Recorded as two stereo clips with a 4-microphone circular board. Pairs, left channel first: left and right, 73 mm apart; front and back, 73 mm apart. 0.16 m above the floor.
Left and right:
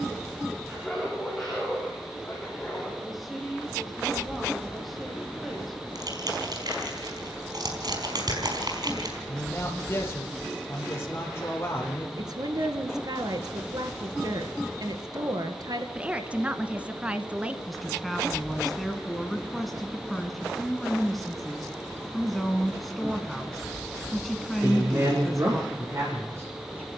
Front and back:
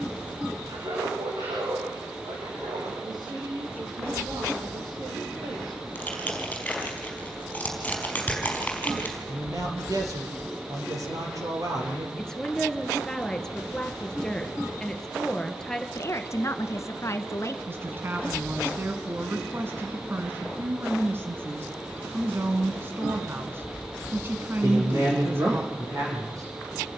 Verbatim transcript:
Its windows and skylights were black as dirt, and its door tied up. Eric did not like his surprise delay. Mister Cabin was therefore requested to furnish a few reminiscences from his own storehouse, which he kindly gave his property animals.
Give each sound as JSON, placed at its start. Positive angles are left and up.
{"t": 0.7, "sound": "laughter", "azimuth_deg": -175, "distance_m": 8.0}
{"t": 3.0, "sound": "a woman speaking", "azimuth_deg": 180, "distance_m": 5.5}
{"t": 6.0, "sound": "crushing", "azimuth_deg": -70, "distance_m": 4.5}
{"t": 9.3, "sound": "a man speaking", "azimuth_deg": 145, "distance_m": 4.0}
{"t": 12.2, "sound": "a woman speaking", "azimuth_deg": -85, "distance_m": 2.0}
{"t": 15.9, "sound": "a woman speaking", "azimuth_deg": -25, "distance_m": 1.4}
{"t": 17.7, "sound": "a woman speaking", "azimuth_deg": 180, "distance_m": 1.7}
{"t": 24.6, "sound": "a man speaking", "azimuth_deg": -140, "distance_m": 8.5}